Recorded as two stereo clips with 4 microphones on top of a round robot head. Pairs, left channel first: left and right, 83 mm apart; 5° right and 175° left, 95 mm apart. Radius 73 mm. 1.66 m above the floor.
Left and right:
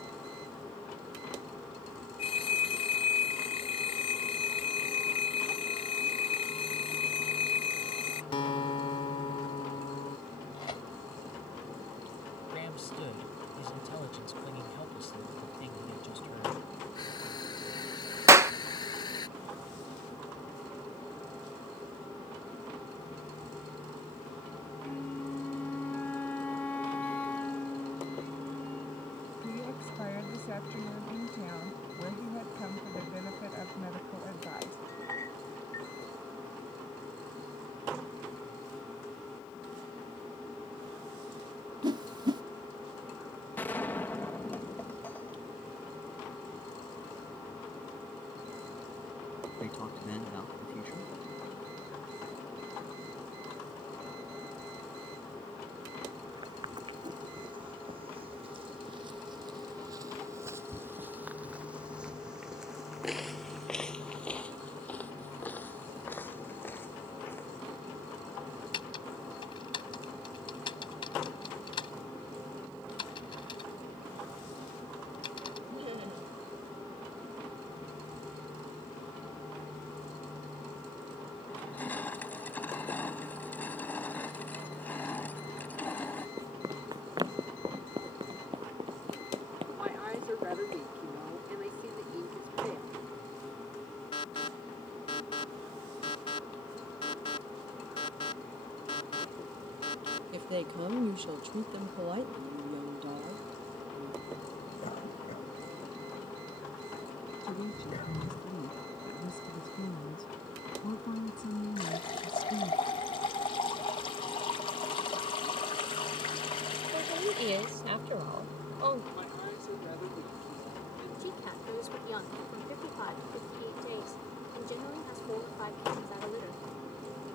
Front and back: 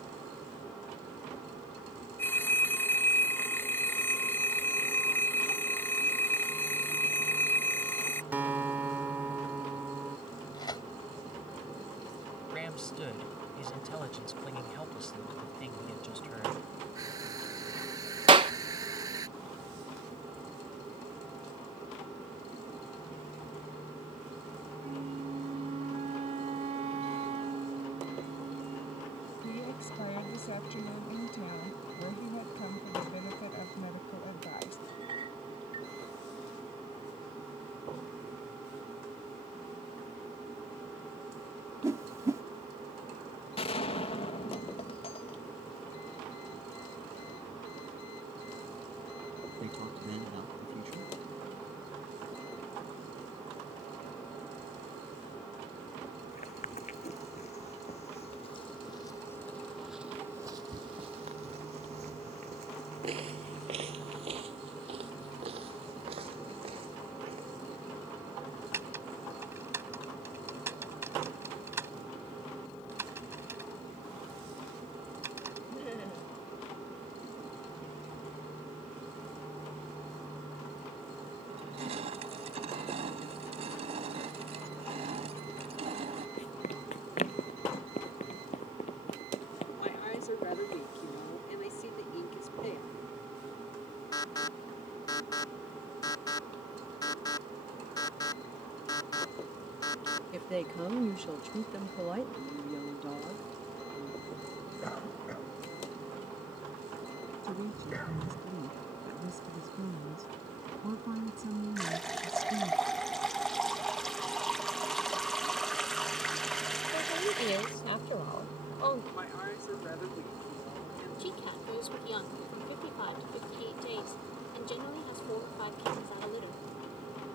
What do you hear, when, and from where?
2.2 s a phone ringing: 65° left
8.3 s a guitar: 105° left
10.3 s tearing paper: 40° left
12.5 s a man speaking: 75° left
16.9 s crushing: 125° left
18.3 s a clap: 135° right
24.8 s a flute: 160° left
29.4 s a woman speaking: 15° left
34.9 s a clink: 140° left
41.8 s a whoosh: 115° right
43.6 s a gunshot: 15° left
49.6 s a man speaking: 160° left
56.3 s footsteps: 30° right; by 63.7 s straight behind
63.0 s footsteps: 175° right; by 67.5 s 155° left
68.7 s typing on a keyboard: 110° left
75.7 s laughter: 90° right
81.5 s crushing: 160° left
86.4 s running footsteps: 25° right; by 90.8 s 55° right
89.8 s a woman speaking: 10° right
94.1 s an alarm: 40° left
100.3 s a woman speaking: 100° right
104.8 s a cough: 75° left
107.4 s a woman speaking: 120° left
111.8 s a running tap: 80° left
116.9 s a woman speaking: 55° right
119.1 s a woman speaking: 60° left
121.2 s a woman speaking: 25° left